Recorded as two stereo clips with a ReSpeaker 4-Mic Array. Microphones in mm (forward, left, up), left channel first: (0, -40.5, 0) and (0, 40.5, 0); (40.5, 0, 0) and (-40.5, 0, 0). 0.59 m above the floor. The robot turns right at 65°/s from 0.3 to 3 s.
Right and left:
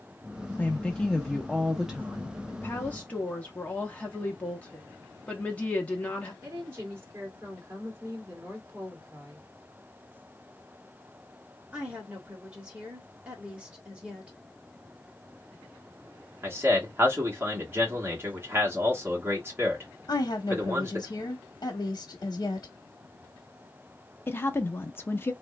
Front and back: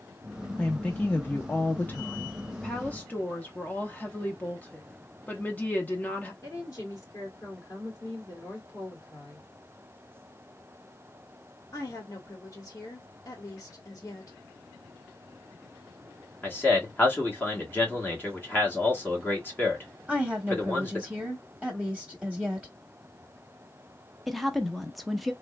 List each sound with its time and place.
0.6 s a woman speaking: 60° right, 0.6 m; by 2.4 s 55° left, 0.6 m
2.5 s a woman speaking: 70° right, 0.9 m; by 6.3 s 40° right, 0.9 m
6.4 s a woman speaking: 40° left, 1.9 m
11.7 s a woman speaking: 20° left, 1.5 m
16.4 s a man speaking: 50° left, 1.4 m
20.1 s a woman speaking: 95° right, 1.0 m
24.3 s a woman speaking: 90° right, 0.6 m